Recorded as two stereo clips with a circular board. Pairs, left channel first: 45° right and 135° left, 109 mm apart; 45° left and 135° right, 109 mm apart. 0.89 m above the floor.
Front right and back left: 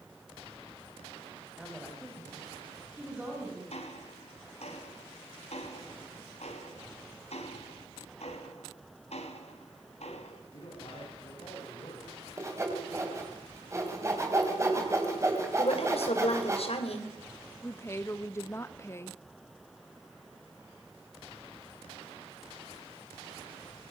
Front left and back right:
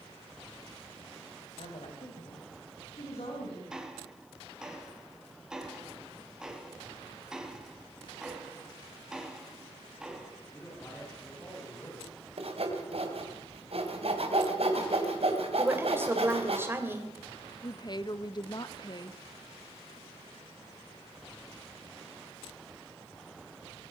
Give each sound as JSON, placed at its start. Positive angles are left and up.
{"t": 1.6, "sound": "a woman speaking", "azimuth_deg": 45, "distance_m": 4.0}
{"t": 3.7, "sound": "ticking", "azimuth_deg": -55, "distance_m": 2.0}
{"t": 10.5, "sound": "a man speaking", "azimuth_deg": -20, "distance_m": 9.0}
{"t": 12.4, "sound": "sawing", "azimuth_deg": -160, "distance_m": 3.5}
{"t": 15.6, "sound": "a woman speaking", "azimuth_deg": -65, "distance_m": 3.0}
{"t": 17.6, "sound": "a woman speaking", "azimuth_deg": 15, "distance_m": 1.0}